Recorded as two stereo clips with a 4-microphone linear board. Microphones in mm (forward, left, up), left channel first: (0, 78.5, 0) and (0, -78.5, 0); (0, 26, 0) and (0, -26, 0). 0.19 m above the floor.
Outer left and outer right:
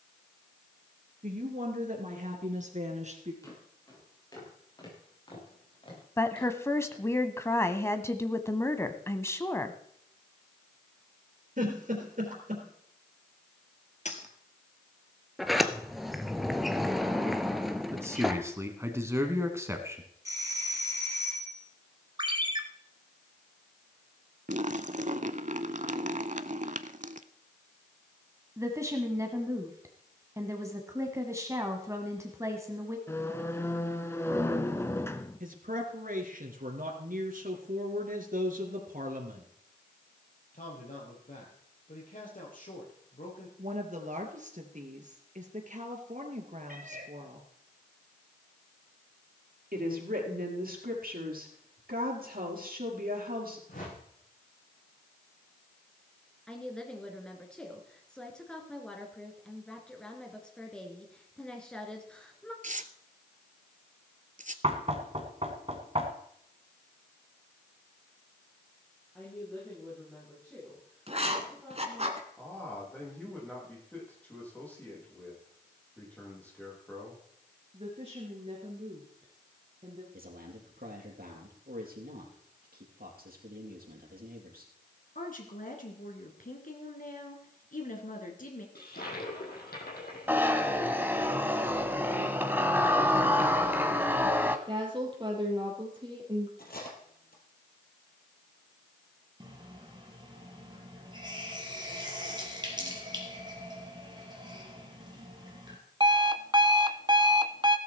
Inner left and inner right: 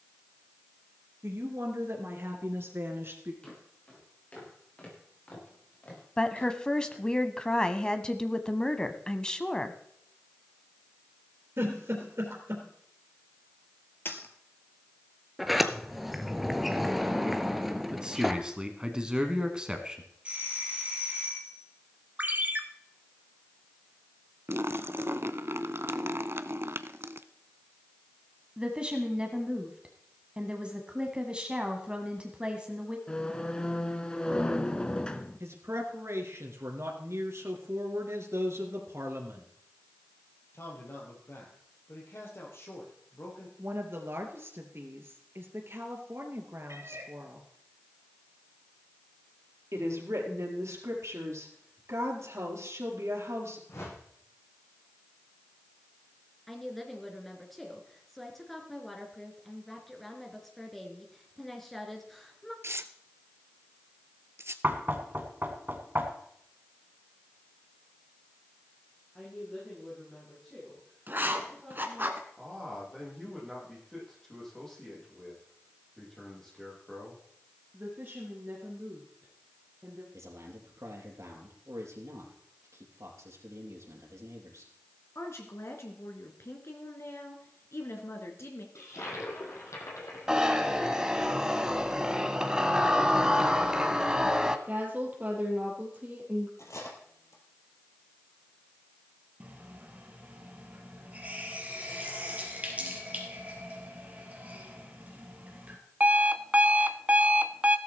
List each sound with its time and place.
1.2 s a woman speaking: 60° right (ahead or behind), 4 m; by 3.3 s 50° right (ahead or behind), 2.5 m
3.4 s footsteps: 20° left (ahead or behind), 9.5 m; by 7.0 s 40° left (ahead or behind), 8.5 m
6.2 s a woman speaking: 15° left (ahead or behind), 1.0 m
11.6 s a giggle: 55° right (ahead or behind), 3.5 m
14.1 s a dropped coin: 50° left (ahead or behind), 1.7 m
15.4 s a sliding door: centre (ahead or behind), 0.9 m
17.9 s a man speaking: 15° right (ahead or behind), 1.8 m
20.2 s a doorbell: 20° right (ahead or behind), 7 m
22.2 s a ringtone: 30° right (ahead or behind), 1.7 m
24.5 s a splash: 55° right (ahead or behind), 0.6 m
28.6 s a woman speaking: 20° right (ahead or behind), 1.5 m
33.1 s a squeak: 15° left (ahead or behind), 0.9 m
35.4 s a man speaking: 65° right (ahead or behind), 2.5 m
40.5 s a man speaking: 55° left (ahead or behind), 5.5 m
43.6 s a woman speaking: 55° right (ahead or behind), 3 m
46.7 s a cat meowing: 65° right (ahead or behind), 1.5 m
49.7 s a woman speaking: 70° right (ahead or behind), 4.5 m
53.7 s a whoosh: 65° left (ahead or behind), 8 m
56.5 s a woman speaking: 5° left (ahead or behind), 3 m
62.6 s tearing paper: 55° right (ahead or behind), 0.8 m
64.6 s knocking: 45° right (ahead or behind), 1.8 m
69.2 s a woman speaking: 10° left (ahead or behind), 9.5 m
71.1 s writing: 45° right (ahead or behind), 1.7 m
72.4 s a man speaking: 10° left (ahead or behind), 9 m
77.7 s a woman speaking: 40° right (ahead or behind), 3.5 m
80.1 s a man speaking: 75° right (ahead or behind), 4 m
85.2 s a woman speaking: 60° left (ahead or behind), 3 m
88.8 s a toilet flushing: 80° left, 3.5 m
90.3 s a zipper: 15° right (ahead or behind), 1.1 m
94.7 s a woman speaking: 30° right (ahead or behind), 5 m
96.6 s cutlery clinking: 75° left (ahead or behind), 3 m
99.4 s a running tap: 30° right (ahead or behind), 3 m
106.0 s an alarm clock: 30° right (ahead or behind), 0.8 m